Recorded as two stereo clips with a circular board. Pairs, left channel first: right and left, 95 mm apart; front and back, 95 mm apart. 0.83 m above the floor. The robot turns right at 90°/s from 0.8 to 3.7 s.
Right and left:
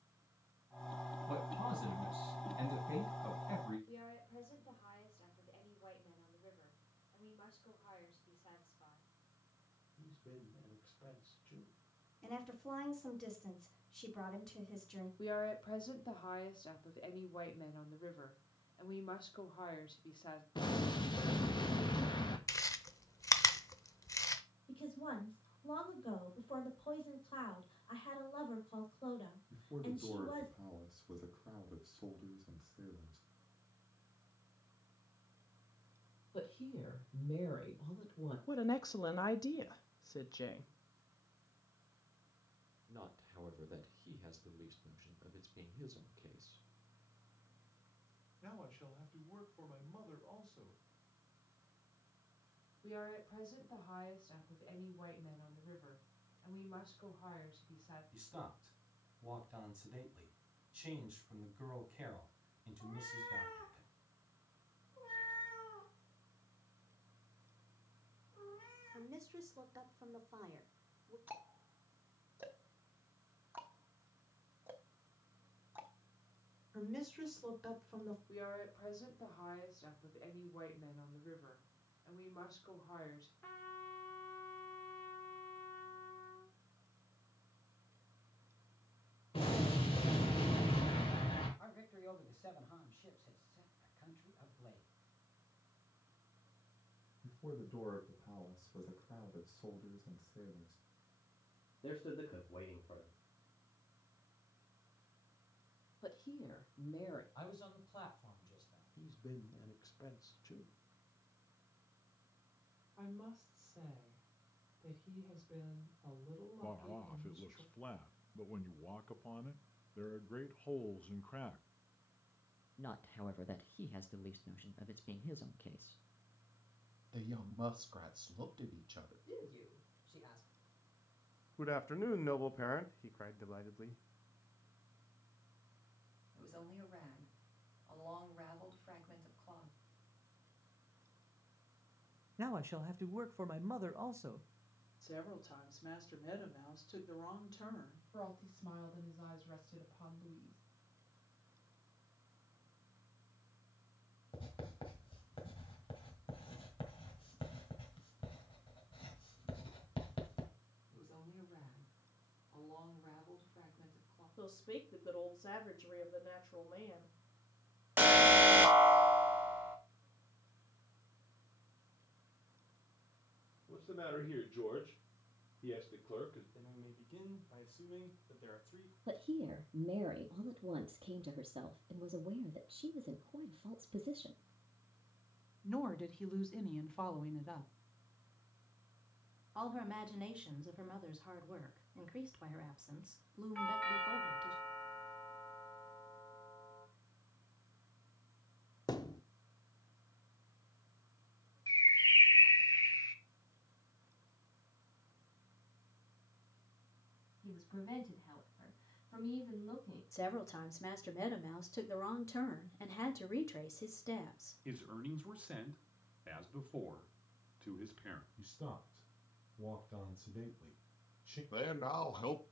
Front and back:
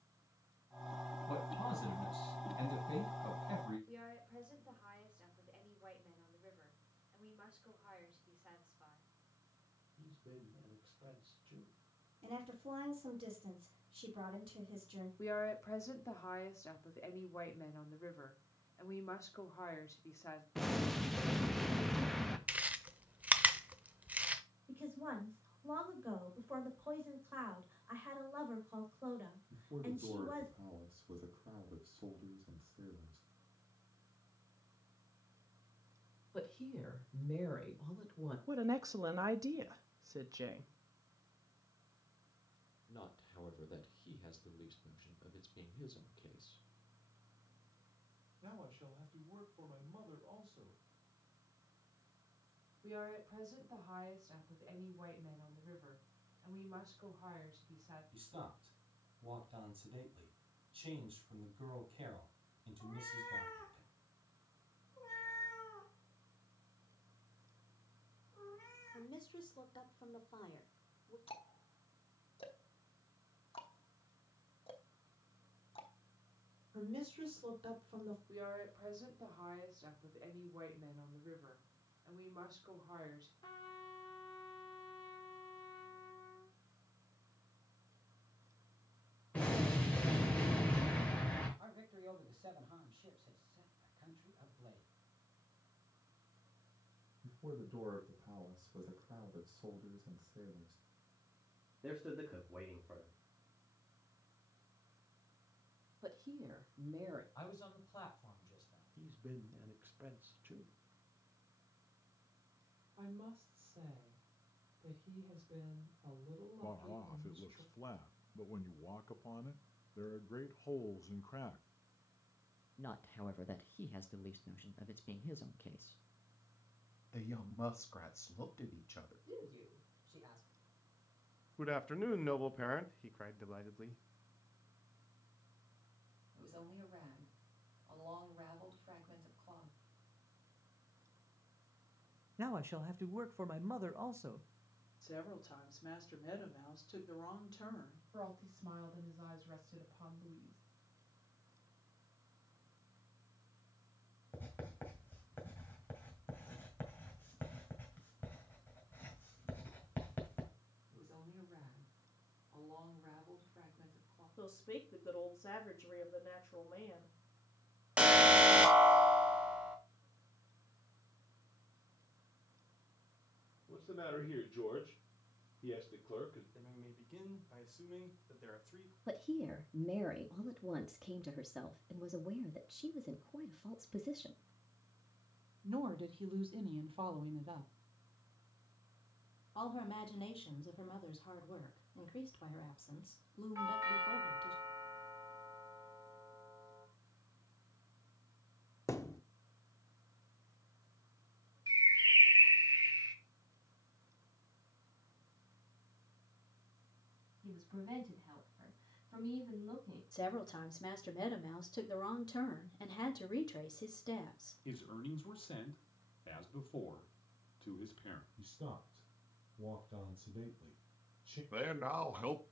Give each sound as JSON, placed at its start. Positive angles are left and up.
{"t": 1.3, "sound": "a man speaking", "azimuth_deg": 10, "distance_m": 5.0}
{"t": 3.9, "sound": "a woman speaking", "azimuth_deg": -100, "distance_m": 3.5}
{"t": 10.0, "sound": "a man speaking", "azimuth_deg": -165, "distance_m": 4.0}
{"t": 12.2, "sound": "a woman speaking", "azimuth_deg": -175, "distance_m": 2.5}
{"t": 15.2, "sound": "a woman speaking", "azimuth_deg": -55, "distance_m": 1.4}
{"t": 20.6, "sound": "an explosion", "azimuth_deg": -85, "distance_m": 0.9}
{"t": 22.5, "sound": "chewing", "azimuth_deg": -115, "distance_m": 0.6}
{"t": 24.7, "sound": "a woman speaking", "azimuth_deg": -115, "distance_m": 3.0}
{"t": 29.5, "sound": "a man speaking", "azimuth_deg": 175, "distance_m": 1.6}
{"t": 36.3, "sound": "a woman speaking", "azimuth_deg": -80, "distance_m": 2.5}
{"t": 38.5, "sound": "a woman speaking", "azimuth_deg": -135, "distance_m": 0.7}
{"t": 42.9, "sound": "a man speaking", "azimuth_deg": 35, "distance_m": 1.5}
{"t": 48.4, "sound": "a man speaking", "azimuth_deg": -175, "distance_m": 3.0}
{"t": 52.8, "sound": "a woman speaking", "azimuth_deg": -130, "distance_m": 4.5}
{"t": 58.1, "sound": "a man speaking", "azimuth_deg": 170, "distance_m": 4.0}
{"t": 62.8, "sound": "a cat meowing", "azimuth_deg": -55, "distance_m": 2.0}
{"t": 68.9, "sound": "a woman speaking", "azimuth_deg": 35, "distance_m": 1.7}
{"t": 71.3, "sound": "ticking", "azimuth_deg": 20, "distance_m": 1.2}
{"t": 76.7, "sound": "a woman speaking", "azimuth_deg": 175, "distance_m": 3.0}
{"t": 78.3, "sound": "a woman speaking", "azimuth_deg": -140, "distance_m": 2.5}
{"t": 83.4, "sound": "a trumpet", "azimuth_deg": -25, "distance_m": 2.5}
{"t": 89.3, "sound": "an explosion", "azimuth_deg": -75, "distance_m": 2.5}
{"t": 91.6, "sound": "a man speaking", "azimuth_deg": -160, "distance_m": 4.5}
{"t": 97.2, "sound": "a man speaking", "azimuth_deg": -140, "distance_m": 4.0}
{"t": 101.8, "sound": "a man speaking", "azimuth_deg": -105, "distance_m": 1.9}
{"t": 106.0, "sound": "a woman speaking", "azimuth_deg": -135, "distance_m": 1.5}
{"t": 107.3, "sound": "a man speaking", "azimuth_deg": -50, "distance_m": 3.0}
{"t": 109.0, "sound": "a man speaking", "azimuth_deg": -120, "distance_m": 1.3}
{"t": 113.0, "sound": "a woman speaking", "azimuth_deg": 175, "distance_m": 3.0}
{"t": 116.6, "sound": "a man speaking", "azimuth_deg": -25, "distance_m": 0.6}
{"t": 122.8, "sound": "a man speaking", "azimuth_deg": -45, "distance_m": 0.7}
{"t": 127.1, "sound": "a woman speaking", "azimuth_deg": 55, "distance_m": 1.4}
{"t": 129.3, "sound": "a man speaking", "azimuth_deg": -135, "distance_m": 3.5}
{"t": 131.6, "sound": "a man speaking", "azimuth_deg": -70, "distance_m": 0.6}
{"t": 136.3, "sound": "a woman speaking", "azimuth_deg": -170, "distance_m": 4.5}
{"t": 142.4, "sound": "a man speaking", "azimuth_deg": 135, "distance_m": 0.7}
{"t": 145.0, "sound": "a woman speaking", "azimuth_deg": -45, "distance_m": 2.5}
{"t": 148.1, "sound": "a woman speaking", "azimuth_deg": -130, "distance_m": 5.0}
{"t": 154.3, "sound": "writing", "azimuth_deg": -70, "distance_m": 1.9}
{"t": 160.9, "sound": "a woman speaking", "azimuth_deg": -120, "distance_m": 3.0}
{"t": 164.4, "sound": "a woman speaking", "azimuth_deg": -55, "distance_m": 1.7}
{"t": 168.0, "sound": "an alarm", "azimuth_deg": 120, "distance_m": 1.4}
{"t": 173.7, "sound": "a man speaking", "azimuth_deg": -45, "distance_m": 1.9}
{"t": 176.5, "sound": "a man speaking", "azimuth_deg": -95, "distance_m": 3.0}
{"t": 179.1, "sound": "a woman speaking", "azimuth_deg": 95, "distance_m": 0.9}
{"t": 185.6, "sound": "a woman speaking", "azimuth_deg": -170, "distance_m": 1.2}
{"t": 189.6, "sound": "a woman speaking", "azimuth_deg": 10, "distance_m": 1.9}
{"t": 193.6, "sound": "a doorbell", "azimuth_deg": -165, "distance_m": 1.5}
{"t": 198.9, "sound": "a thud", "azimuth_deg": -55, "distance_m": 0.6}
{"t": 201.7, "sound": "a bird", "azimuth_deg": -135, "distance_m": 0.6}
{"t": 207.4, "sound": "a woman speaking", "azimuth_deg": -135, "distance_m": 5.0}
{"t": 210.1, "sound": "a woman speaking", "azimuth_deg": -35, "distance_m": 1.5}
{"t": 214.7, "sound": "a man speaking", "azimuth_deg": 15, "distance_m": 1.5}
{"t": 218.4, "sound": "a man speaking", "azimuth_deg": 160, "distance_m": 3.5}
{"t": 221.5, "sound": "a man speaking", "azimuth_deg": -110, "distance_m": 0.9}